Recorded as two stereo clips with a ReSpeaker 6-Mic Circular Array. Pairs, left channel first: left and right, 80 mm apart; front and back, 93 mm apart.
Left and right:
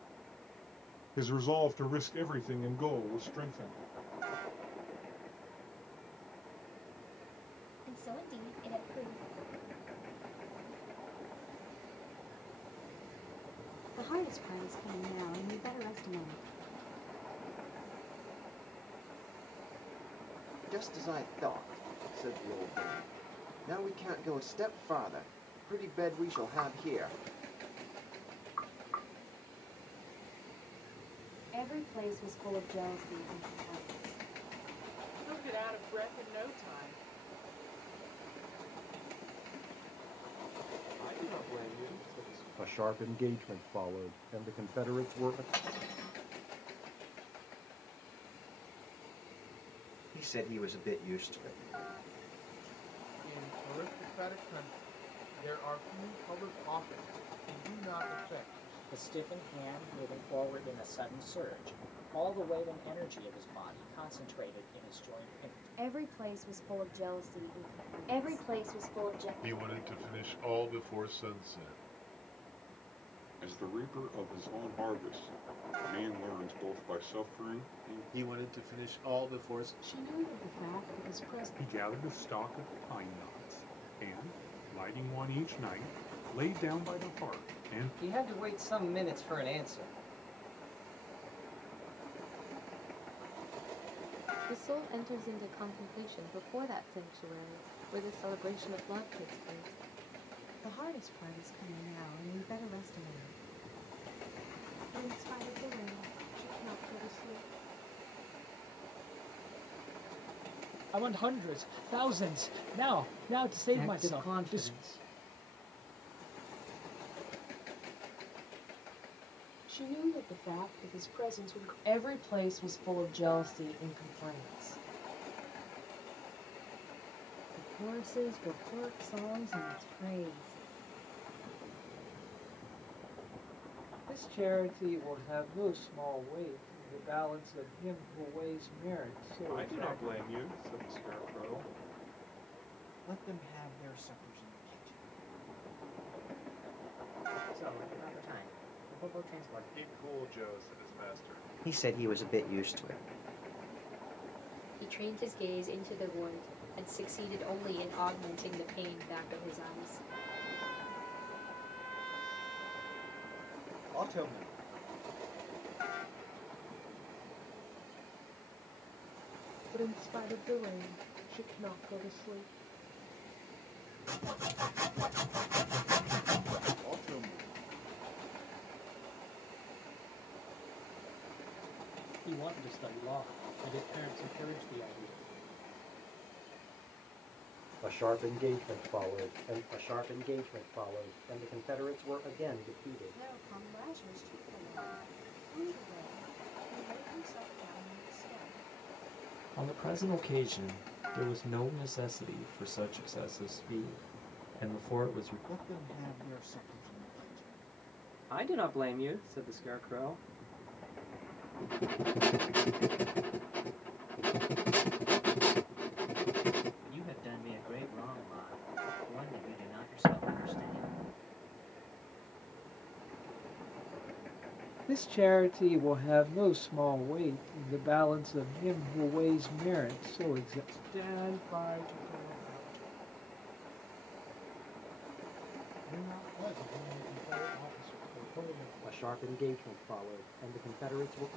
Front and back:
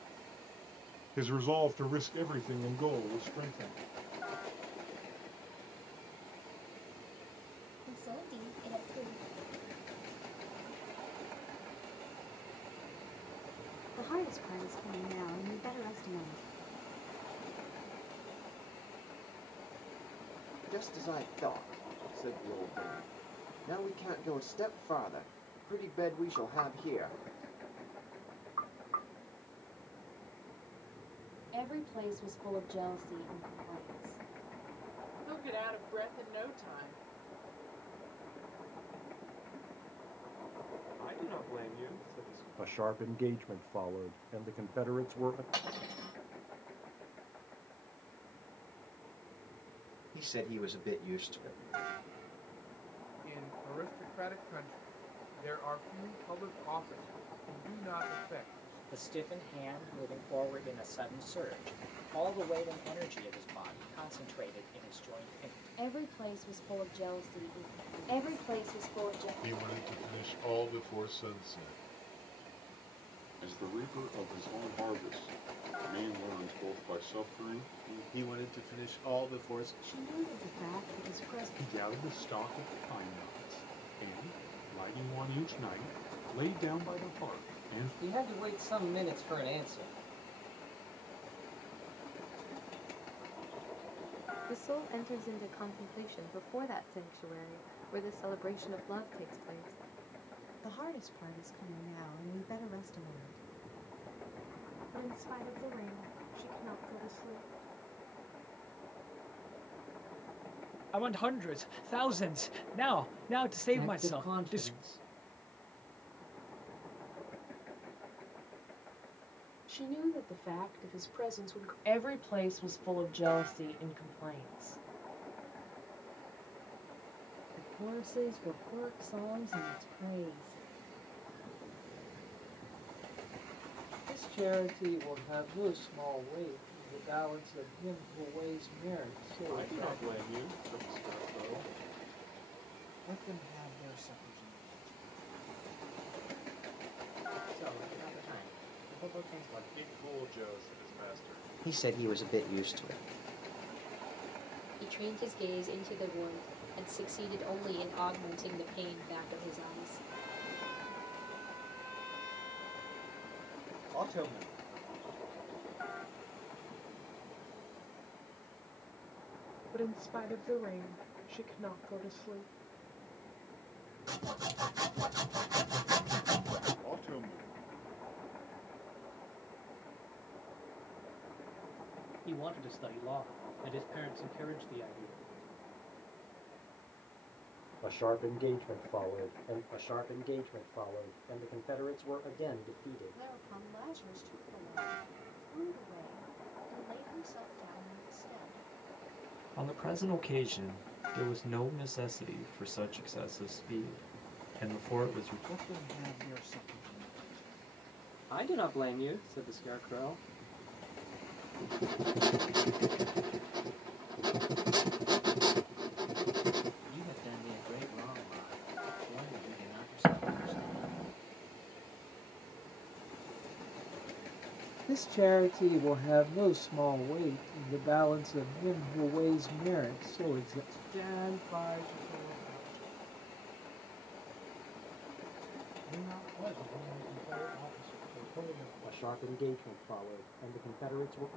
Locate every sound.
1.2 s a man speaking: 100° left, 0.6 m; by 3.8 s 170° left, 1.4 m
7.9 s a woman speaking: 165° left, 1.5 m
14.0 s a woman speaking: 55° left, 0.8 m
20.7 s a man speaking: 30° right, 0.8 m
26.4 s knocking: 155° left, 1.6 m
31.5 s a woman speaking: 145° left, 1.7 m
35.3 s a woman speaking: 145° right, 1.2 m
41.0 s a man speaking: 70° left, 1.3 m
42.6 s a man speaking: 130° right, 0.5 m
45.5 s cutlery clinking: 145° left, 1.5 m
50.1 s a man speaking: 145° left, 1.6 m
53.2 s a man speaking: 65° left, 1.0 m
58.9 s a man speaking: 80° left, 0.9 m
65.8 s a woman speaking: 35° right, 0.6 m
68.1 s a woman speaking: 20° right, 0.9 m
69.4 s a man speaking: 20° right, 1.0 m
73.4 s a man speaking: 160° right, 1.1 m
78.1 s a man speaking: 50° right, 1.0 m
79.8 s a woman speaking: 70° left, 1.4 m
81.6 s a man speaking: 30° left, 0.7 m
88.0 s a man speaking: 170° right, 1.3 m
94.5 s a woman speaking: 55° right, 0.7 m
100.6 s a woman speaking: 45° left, 0.9 m
104.9 s a woman speaking: 130° right, 1.5 m
110.9 s a man speaking: 80° right, 0.5 m
113.7 s a man speaking: 175° right, 1.1 m
119.7 s a woman speaking: 85° left, 1.2 m
121.8 s a woman speaking: 70° left, 1.4 m
127.6 s a woman speaking: 165° left, 0.6 m
134.1 s a man speaking: 160° left, 1.6 m
139.5 s a man speaking: 175° left, 1.3 m
143.1 s a man speaking: 155° left, 1.1 m
147.5 s a man speaking: 125° right, 1.2 m
149.7 s a man speaking: 145° left, 1.6 m
151.7 s a man speaking: 35° left, 0.6 m
154.8 s a woman speaking: 155° left, 1.6 m
160.1 s a trumpet: 165° left, 1.4 m
163.9 s a man speaking: 140° right, 1.4 m
169.7 s a woman speaking: 90° right, 0.8 m
174.1 s sawing: 140° right, 0.8 m
176.8 s a man speaking: 60° right, 0.6 m
182.3 s a man speaking: 75° left, 0.8 m
187.8 s a man speaking: 30° right, 1.0 m
189.7 s a man speaking: 25° right, 1.0 m
193.1 s a woman speaking: 125° right, 1.3 m
199.6 s a man speaking: 80° left, 1.5 m
205.5 s a man speaking: 85° left, 0.8 m
208.3 s a man speaking: 25° right, 0.8 m
211.6 s breathing: 155° left, 0.7 m
216.8 s a man speaking: 175° right, 1.3 m
220.0 s an explosion: 100° right, 1.0 m
224.9 s a man speaking: 20° left, 0.7 m
230.7 s a woman speaking: 130° right, 1.5 m
235.9 s a man speaking: 110° left, 1.3 m
238.8 s a man speaking: 10° left, 0.6 m